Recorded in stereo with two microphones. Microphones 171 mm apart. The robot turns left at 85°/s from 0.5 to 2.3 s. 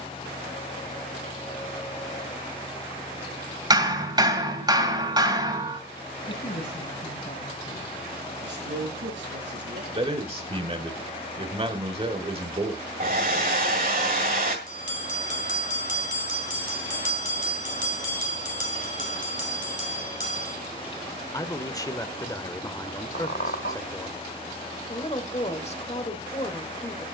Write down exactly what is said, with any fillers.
That is steam ended. If Mademoiselle is in both. I believe she left the diary behind on purpose, said Bill. The little boys crowded forward through the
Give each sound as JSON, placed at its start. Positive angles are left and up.
{"t": 3.7, "sound": "hammering", "side_deg": -20, "distance_m": 2.0}
{"t": 6.3, "sound": "a woman speaking", "side_deg": 50, "distance_m": 1.8}
{"t": 8.4, "sound": "a man speaking", "side_deg": -75, "distance_m": 4.0}
{"t": 9.9, "sound": "a man speaking", "side_deg": -30, "distance_m": 1.3}
{"t": 13.0, "sound": "a hair dryer", "side_deg": -50, "distance_m": 1.8}
{"t": 14.7, "sound": "a bell", "side_deg": -50, "distance_m": 2.5}
{"t": 21.3, "sound": "a man speaking", "side_deg": 20, "distance_m": 0.8}
{"t": 23.1, "sound": "a squeak", "side_deg": 65, "distance_m": 0.8}
{"t": 24.9, "sound": "a woman speaking", "side_deg": 35, "distance_m": 1.1}